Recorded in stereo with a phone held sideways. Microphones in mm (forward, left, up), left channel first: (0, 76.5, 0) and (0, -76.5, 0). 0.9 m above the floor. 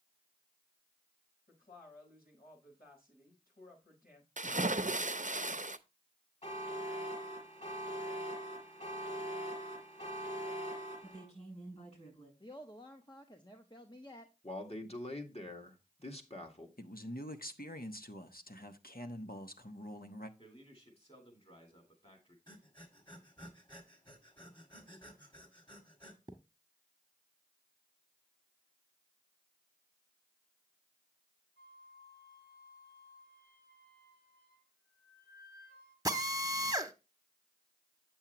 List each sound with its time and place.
1.5 s a woman speaking: 75° left (ahead or behind), 8.5 m
4.4 s a splash: 55° right (ahead or behind), 0.6 m
6.4 s a buzzer: 45° left (ahead or behind), 4.5 m
11.0 s a woman speaking: 40° left (ahead or behind), 7 m
12.4 s a woman speaking: 30° left (ahead or behind), 0.9 m
14.4 s a man speaking: 40° left (ahead or behind), 1.8 m
16.8 s a man speaking: 75° left (ahead or behind), 1.1 m
20.4 s a man speaking: 40° left (ahead or behind), 3 m
22.5 s breathing: 30° left (ahead or behind), 1.8 m
26.3 s a thud: 25° right (ahead or behind), 1.2 m
31.6 s a flute: 85° left, 6 m
36.0 s a drill: 25° right (ahead or behind), 0.9 m